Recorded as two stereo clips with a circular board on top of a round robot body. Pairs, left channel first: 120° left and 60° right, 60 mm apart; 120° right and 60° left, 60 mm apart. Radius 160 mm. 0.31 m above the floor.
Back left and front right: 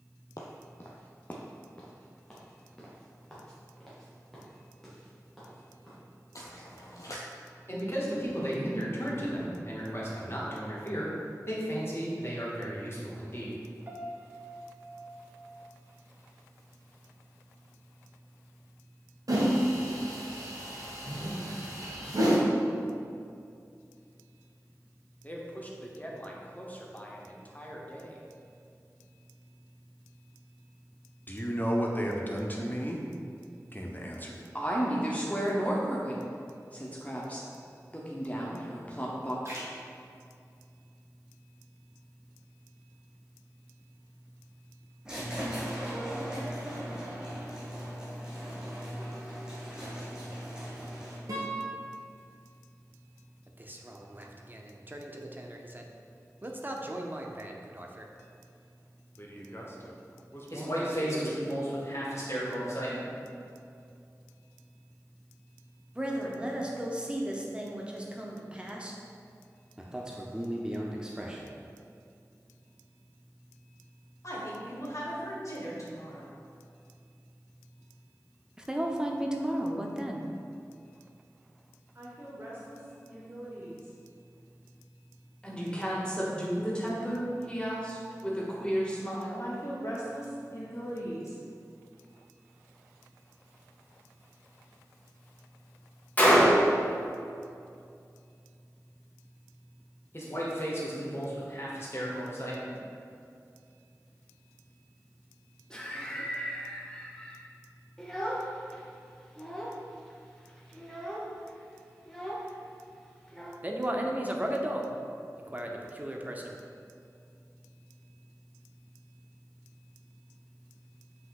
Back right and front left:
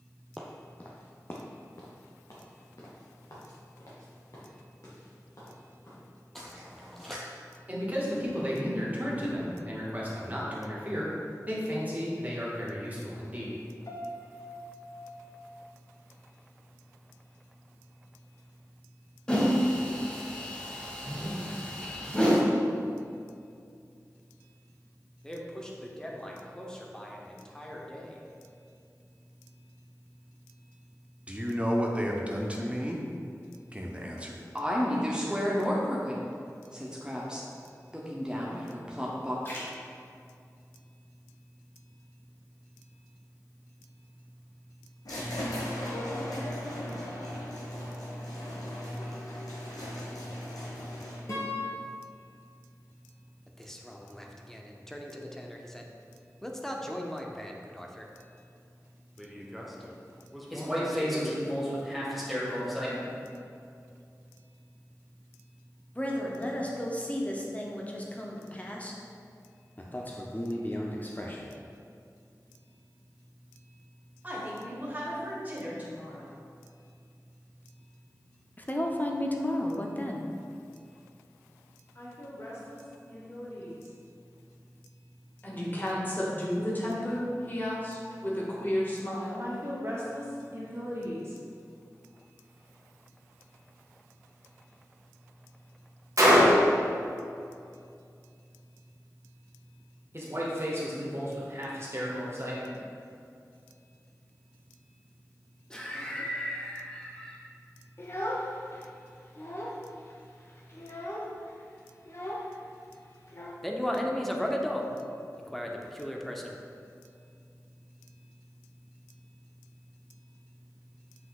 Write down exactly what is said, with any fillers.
And because the people they hinder turn to them and request them not to interfere, they fancy they are very useful indeed. They have pushed the deadline closer by an entire day. Do you know what they have done to me? Came the answer. I neither swear nor crooked, said Scraps, looking down at her plump buck. But this Ron laughed again, and turning to the tanner, he said, "Wilt thou join my band, good Arthur?" Lady Augusta was His white face was convulsed with half hysterical excitement. Brethren, let us go see this thing which has come to pass. My thoughts were gloomy beyond expression. I think we will have it for dinner tomorrow. If they all find me tomorrow, what then? I feel restless and ill at ease. And you can't subdue the temper? He asked, with a queer smile. I feel restless and ill at ease. His white face was convulsed with half hysterical excitement. No, no, no, no, no. Then you are enemies of Ruggedo? Inquired the peculiar person.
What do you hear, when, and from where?
0.4 s footsteps: 145° left, 0.6 m; by 6.0 s 150° right, 4 m
6.3 s footsteps: 155° left, 0.6 m
7.7 s a man speaking: 110° left, 1.9 m
13.9 s a piano: 115° right, 0.8 m
19.3 s a whoosh: 45° right, 1.6 m
25.2 s a man speaking: 170° left, 1.3 m
31.3 s a man speaking: 110° left, 1.0 m
34.5 s a woman speaking: 115° left, 1.1 m
39.5 s a splash: 80° right, 2.5 m
45.0 s a squeak: 135° right, 1.5 m
51.3 s a guitar: 85° right, 1.8 m
53.5 s a man speaking: 45° right, 0.9 m
59.2 s a man speaking: 150° left, 1.5 m
60.5 s a man speaking: 150° left, 2 m
66.0 s a woman speaking: 100° right, 1.2 m
69.8 s a man speaking: 125° right, 0.9 m
74.2 s a woman speaking: 115° left, 1.8 m
78.6 s a woman speaking: 125° right, 0.9 m
82.0 s a woman speaking: 95° right, 1.6 m
85.4 s a woman speaking: 170° right, 2 m
89.4 s a woman speaking: 95° left, 2 m
96.2 s a gunshot: 60° left, 1.7 m
100.1 s a man speaking: 85° left, 1.4 m
105.7 s laughter: straight behind, 0.9 m
108.0 s a child speaking: 160° right, 0.8 m
113.6 s a man speaking: 40° right, 0.9 m